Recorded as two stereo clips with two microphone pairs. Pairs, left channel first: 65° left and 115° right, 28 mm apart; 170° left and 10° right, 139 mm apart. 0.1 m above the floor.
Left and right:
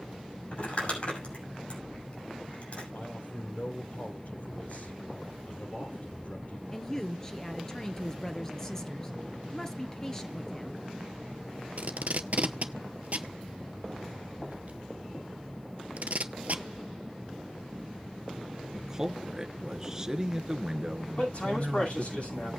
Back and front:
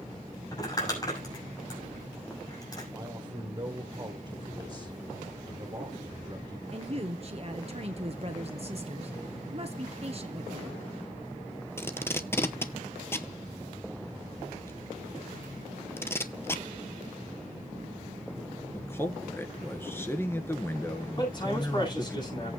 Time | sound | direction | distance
0.5 | crumpling | 105° left | 6.5 m
2.9 | a man speaking | 45° left | 3.5 m
6.7 | a woman speaking | straight ahead | 1.5 m
11.8 | tape being pulled | 125° right | 0.8 m
18.7 | a man speaking | 145° right | 1.3 m
21.2 | a man speaking | 105° left | 10 m